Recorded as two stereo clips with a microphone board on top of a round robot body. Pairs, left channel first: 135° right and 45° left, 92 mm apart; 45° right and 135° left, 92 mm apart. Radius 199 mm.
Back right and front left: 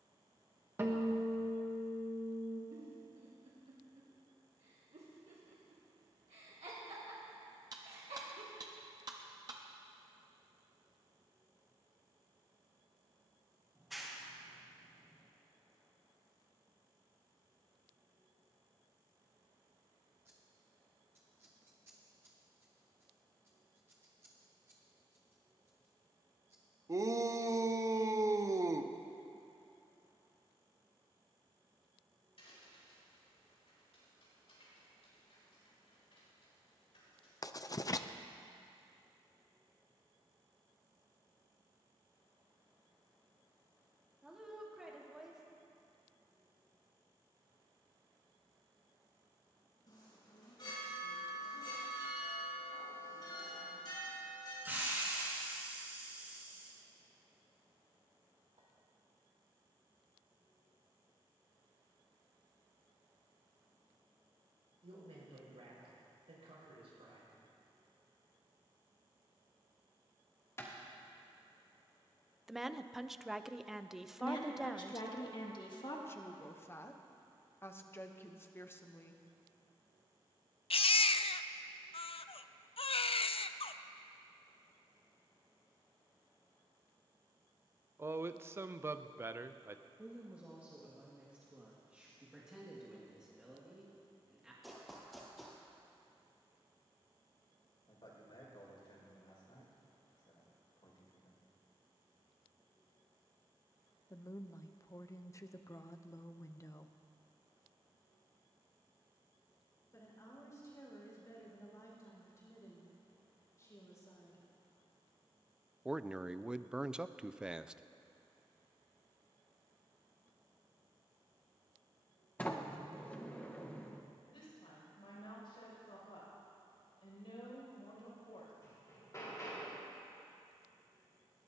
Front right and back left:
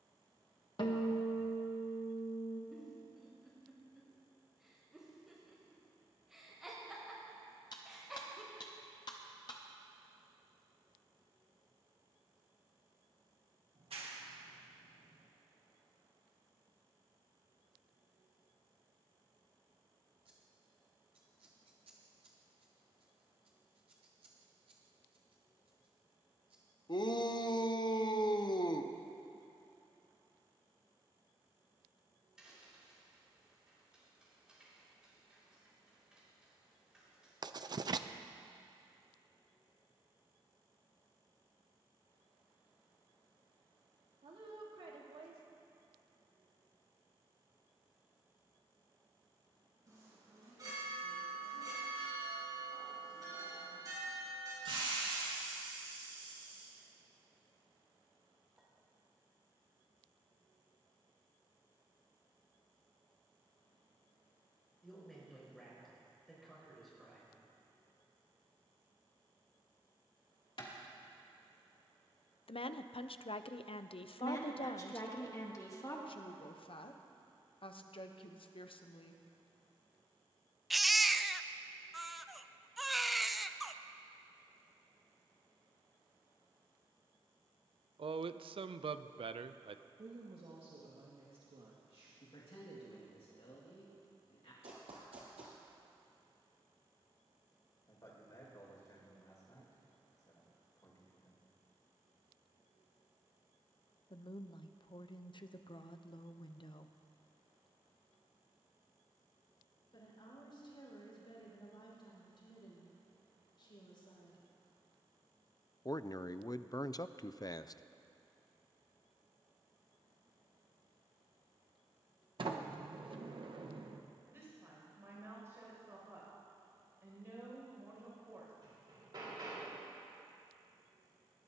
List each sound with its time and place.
0.8 s a guitar: 15° right, 1.9 m
2.7 s a giggle: 50° left, 3 m
7.7 s cutlery clinking: 5° right, 0.7 m
13.8 s a clap: 135° left, 1.9 m
20.2 s scissors: 110° left, 0.9 m
26.9 s a shout: 10° right, 0.9 m
32.4 s a crack: 145° right, 6.5 m
37.4 s writing: 175° left, 0.6 m
44.2 s a woman speaking: 130° left, 3 m
49.9 s a chime: 175° right, 6.5 m
54.6 s a hiss: 115° left, 6.5 m
58.6 s a clink: 50° left, 3.5 m
64.8 s a man speaking: 45° left, 5.5 m
70.6 s a clap: 75° right, 3 m
72.5 s a woman speaking: 40° right, 0.6 m
74.2 s a woman speaking: 100° right, 2 m
76.1 s a woman speaking: 70° right, 1.0 m
80.7 s a baby crying: 140° right, 0.5 m
88.0 s a man speaking: 110° left, 0.5 m
90.0 s a woman speaking: 120° left, 1.9 m
92.2 s a man speaking: 35° right, 2.5 m
94.6 s running footsteps: 135° left, 1.5 m
97.9 s a man speaking: 100° right, 5.5 m
104.1 s a woman speaking: 80° right, 0.8 m
109.9 s a woman speaking: 80° right, 5 m
115.8 s a man speaking: 30° right, 0.6 m
122.4 s a sliding door: 150° left, 1.3 m
124.3 s a woman speaking: 165° right, 6.5 m
128.6 s hammering: 170° left, 4.5 m